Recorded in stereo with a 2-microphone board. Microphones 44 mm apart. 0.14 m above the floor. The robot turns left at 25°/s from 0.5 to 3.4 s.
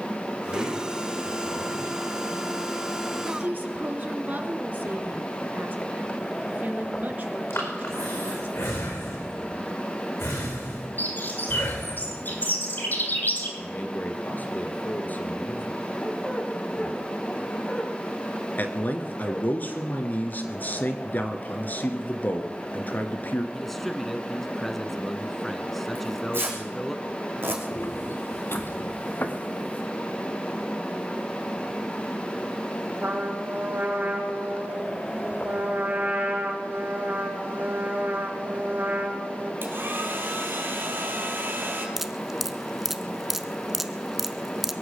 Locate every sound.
0.5 s a man speaking: 70° left (ahead or behind), 4.5 m; by 1.9 s 60° left (ahead or behind), 4.5 m
3.2 s a woman speaking: 45° right (ahead or behind), 1.7 m
7.5 s breathing: 80° left, 4.5 m
11.0 s a bird: 50° left (ahead or behind), 3 m
13.6 s a man speaking: 45° left (ahead or behind), 2.5 m
16.0 s a squeak: 25° left (ahead or behind), 4.5 m
18.6 s a man speaking: 50° left (ahead or behind), 1.8 m
23.5 s a man speaking: 5° left (ahead or behind), 1.2 m
25.9 s tearing paper: 65° right (ahead or behind), 4 m
27.7 s footsteps: 85° left, 2.5 m; by 29.8 s 35° left (ahead or behind), 3 m
33.0 s a trumpet: 50° right (ahead or behind), 4.5 m
39.6 s a hair dryer: 60° right (ahead or behind), 2.5 m
42.0 s dripping: 5° right (ahead or behind), 0.7 m